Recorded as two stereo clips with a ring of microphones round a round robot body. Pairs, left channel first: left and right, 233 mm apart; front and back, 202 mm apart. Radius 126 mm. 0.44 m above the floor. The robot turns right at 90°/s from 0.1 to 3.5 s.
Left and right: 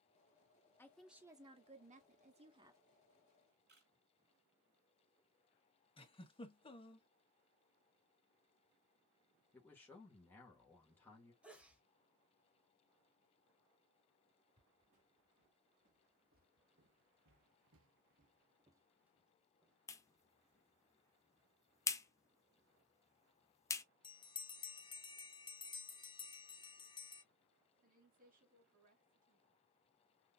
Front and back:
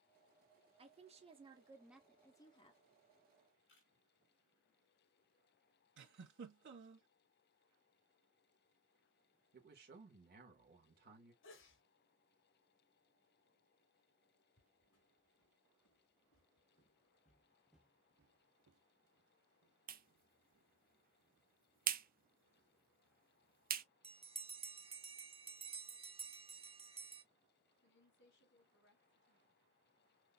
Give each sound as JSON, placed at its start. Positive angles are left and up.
{"t": 0.8, "sound": "a woman speaking", "azimuth_deg": 160, "distance_m": 0.9}
{"t": 3.7, "sound": "a camera shutter", "azimuth_deg": -40, "distance_m": 3.5}
{"t": 6.0, "sound": "a giggle", "azimuth_deg": 160, "distance_m": 1.9}
{"t": 9.5, "sound": "a man speaking", "azimuth_deg": 170, "distance_m": 1.5}
{"t": 11.4, "sound": "a sneeze", "azimuth_deg": -5, "distance_m": 1.6}
{"t": 14.6, "sound": "footsteps", "azimuth_deg": -30, "distance_m": 2.5}
{"t": 19.9, "sound": "a clap", "azimuth_deg": 160, "distance_m": 0.7}
{"t": 24.0, "sound": "a bell", "azimuth_deg": 145, "distance_m": 1.0}
{"t": 27.8, "sound": "a woman speaking", "azimuth_deg": -35, "distance_m": 2.5}